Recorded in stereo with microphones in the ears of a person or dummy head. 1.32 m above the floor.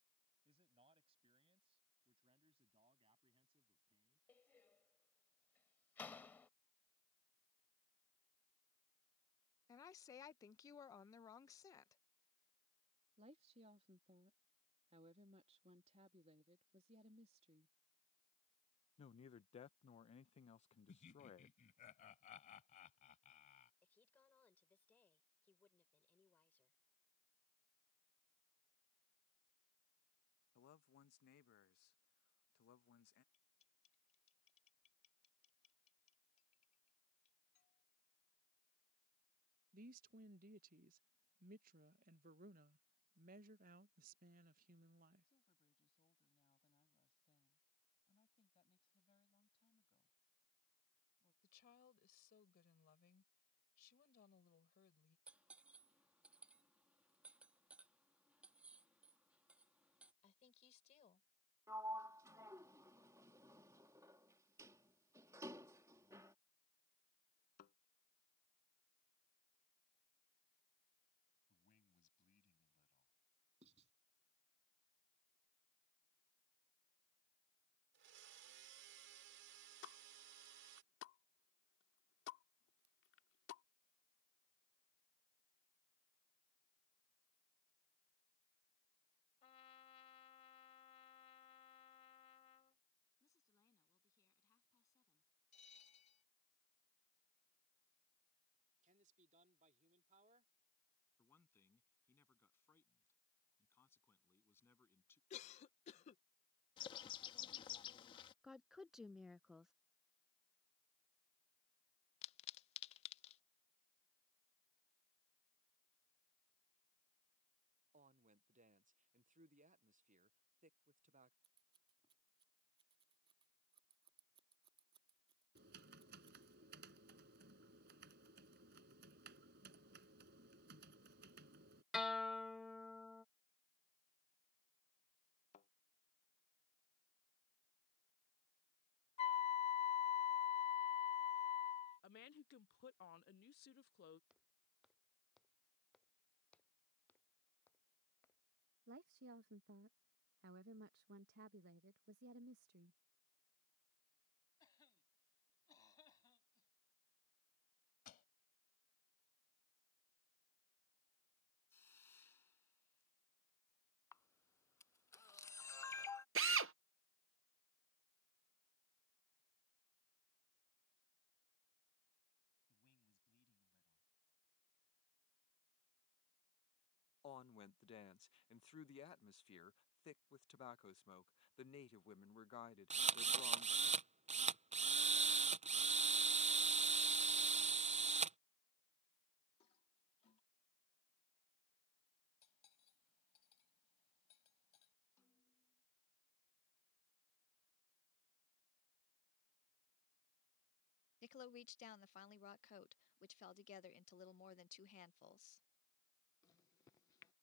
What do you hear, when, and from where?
0.5 s a man speaking: 25° right (ahead or behind); by 4.2 s 20° right (ahead or behind)
4.3 s a door slam: 15° left (ahead or behind)
9.7 s a woman speaking: 25° left (ahead or behind)
13.2 s a woman speaking: 30° right (ahead or behind)
19.0 s a man speaking: 30° left (ahead or behind)
20.9 s laughter: 50° left (ahead or behind)
23.8 s a woman speaking: 15° left (ahead or behind)
30.6 s a man speaking: 50° left (ahead or behind)
33.3 s cutlery clinking: 45° left (ahead or behind)
37.5 s a doorbell: 50° left (ahead or behind)
39.7 s a woman speaking: 40° right (ahead or behind)
45.2 s a woman speaking: 40° left (ahead or behind)
51.4 s a woman speaking: 65° left (ahead or behind)
55.3 s cutlery clinking: 10° right (ahead or behind)
60.2 s a woman speaking: 45° left (ahead or behind)
61.7 s a sliding door: 10° right (ahead or behind)
67.6 s a thud: 60° left (ahead or behind)
71.5 s a man speaking: 55° left (ahead or behind)
73.6 s writing: 30° right (ahead or behind)
77.9 s a blender: 60° right (ahead or behind)
79.8 s a pop: 65° left (ahead or behind)
82.8 s a ringtone: 50° right (ahead or behind)
89.4 s a trumpet: 45° left (ahead or behind)
93.2 s a woman speaking: 25° left (ahead or behind)
95.5 s a bell: 45° left (ahead or behind)
98.8 s a man speaking: 35° right (ahead or behind)
101.2 s a man speaking: 20° left (ahead or behind)
105.3 s a cough: 45° left (ahead or behind)
106.8 s a bird: 35° left (ahead or behind)
108.4 s a woman speaking: centre (ahead or behind)
112.2 s a pop: 45° left (ahead or behind)
117.9 s a woman speaking: 50° right (ahead or behind)
121.4 s scissors: 30° right (ahead or behind)
125.5 s typing on a keyboard: 55° right (ahead or behind)
131.9 s a guitar: 5° right (ahead or behind)
135.5 s a thud: 50° left (ahead or behind)
139.2 s a flute: 25° left (ahead or behind)
142.0 s a woman speaking: 55° left (ahead or behind)
144.3 s footsteps: centre (ahead or behind); by 148.4 s 20° left (ahead or behind)
148.9 s a woman speaking: 65° right (ahead or behind)
154.6 s a cough: 30° left (ahead or behind)
158.1 s a pop: 60° left (ahead or behind)
161.7 s a hiss: 20° left (ahead or behind)
164.1 s a camera shutter: 10° left (ahead or behind)
166.3 s a drill: 65° right (ahead or behind)
172.7 s a man speaking: 70° left (ahead or behind)
177.2 s a woman speaking: 30° left (ahead or behind)
182.9 s a drill: 40° right (ahead or behind)
189.6 s a toilet flushing: 40° left (ahead or behind)
192.4 s cutlery clinking: 45° left (ahead or behind)
195.2 s a snare drum: 20° left (ahead or behind)
201.2 s a woman speaking: 50° left (ahead or behind)
206.4 s a microwave: 25° left (ahead or behind)